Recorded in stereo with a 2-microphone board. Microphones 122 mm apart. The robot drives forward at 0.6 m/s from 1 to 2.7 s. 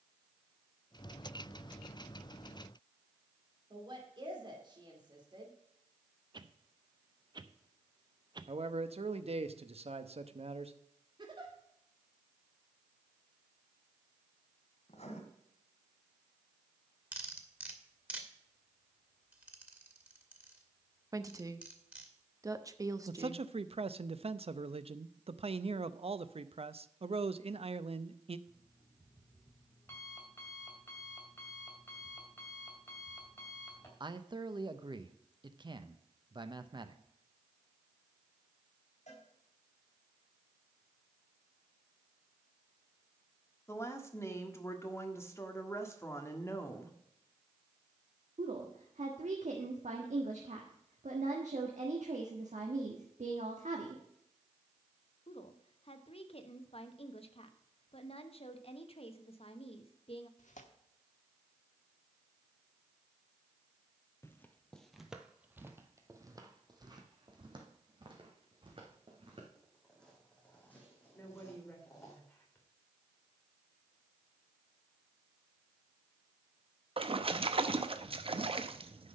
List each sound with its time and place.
3.7 s a woman speaking: 40° right (ahead or behind), 2.5 m
6.3 s a whoosh: 40° right (ahead or behind), 0.6 m
8.5 s a man speaking: 55° right (ahead or behind), 0.8 m
11.2 s a giggle: 40° right (ahead or behind), 2 m
14.9 s writing: 65° left (ahead or behind), 1.9 m
17.1 s cutlery clinking: 15° right (ahead or behind), 1.6 m
21.1 s a woman speaking: 30° right (ahead or behind), 0.8 m
23.1 s a man speaking: 55° right (ahead or behind), 0.5 m
28.5 s an alarm clock: 20° left (ahead or behind), 2.5 m
34.0 s a man speaking: 40° right (ahead or behind), 0.7 m
39.1 s a cowbell: 70° left (ahead or behind), 4.5 m
43.7 s a woman speaking: 20° left (ahead or behind), 1.6 m
48.4 s a woman speaking: 75° right (ahead or behind), 1.5 m
55.3 s a woman speaking: 55° left (ahead or behind), 1.1 m
60.4 s tearing paper: 90° left, 1.1 m
64.2 s footsteps: 20° left (ahead or behind), 0.9 m; by 69.5 s 45° right (ahead or behind), 3 m
69.5 s footsteps: centre (ahead or behind), 3 m; by 72.1 s 25° left (ahead or behind), 4 m
71.1 s a woman speaking: 15° left (ahead or behind), 3.5 m
77.0 s a splash: 50° right (ahead or behind), 0.7 m